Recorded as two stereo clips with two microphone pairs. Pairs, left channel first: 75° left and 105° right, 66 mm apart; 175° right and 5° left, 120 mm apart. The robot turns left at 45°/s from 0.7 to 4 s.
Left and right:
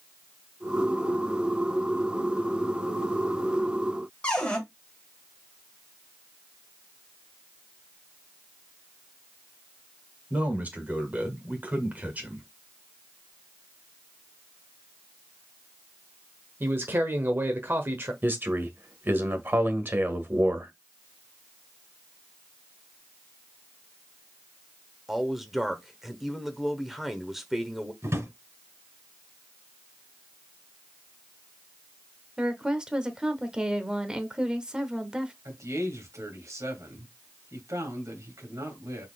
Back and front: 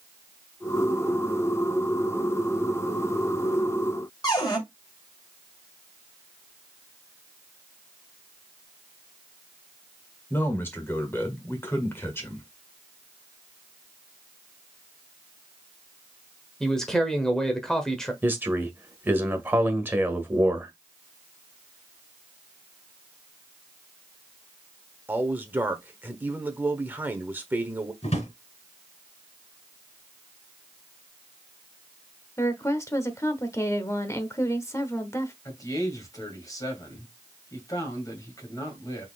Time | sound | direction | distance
4.2 | a cupboard door | 140° left | 1.9 m
10.3 | a man speaking | 130° right | 1.6 m
16.6 | a man speaking | 90° right | 1.1 m
18.2 | a man speaking | 60° right | 1.3 m
25.1 | a man speaking | 30° right | 0.9 m
28.0 | a drawer | 150° right | 3 m
32.4 | a woman speaking | 160° right | 0.8 m
35.5 | a man speaking | 120° right | 2.5 m